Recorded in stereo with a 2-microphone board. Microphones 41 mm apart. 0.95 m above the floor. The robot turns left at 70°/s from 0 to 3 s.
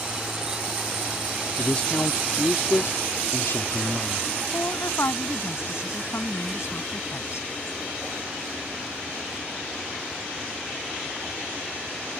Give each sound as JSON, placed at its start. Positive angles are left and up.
{"t": 1.6, "sound": "a man speaking", "azimuth_deg": 165}
{"t": 4.5, "sound": "a woman speaking", "side_deg": 85}